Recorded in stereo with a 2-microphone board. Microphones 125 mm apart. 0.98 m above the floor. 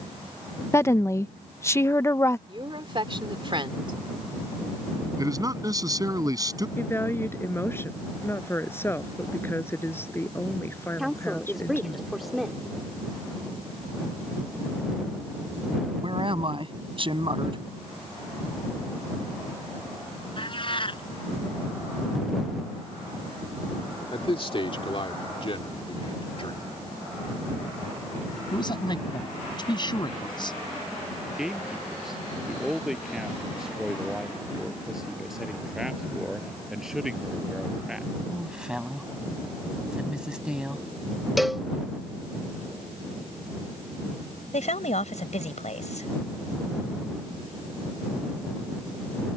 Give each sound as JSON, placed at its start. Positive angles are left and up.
{"t": 0.7, "sound": "a woman speaking", "side_deg": 20}
{"t": 2.5, "sound": "a woman speaking", "side_deg": -40}
{"t": 5.2, "sound": "a man speaking", "side_deg": -30}
{"t": 6.8, "sound": "a woman speaking", "side_deg": 20}
{"t": 11.0, "sound": "a woman speaking", "side_deg": 0}
{"t": 16.0, "sound": "a woman speaking", "side_deg": -45}
{"t": 20.4, "sound": "a cat meowing", "side_deg": 45}
{"t": 24.1, "sound": "a man speaking", "side_deg": 45}
{"t": 28.5, "sound": "a man speaking", "side_deg": 35}
{"t": 31.3, "sound": "a man speaking", "side_deg": -5}
{"t": 38.3, "sound": "a woman speaking", "side_deg": -5}
{"t": 41.4, "sound": "a cowbell", "side_deg": 0}
{"t": 44.5, "sound": "a woman speaking", "side_deg": 70}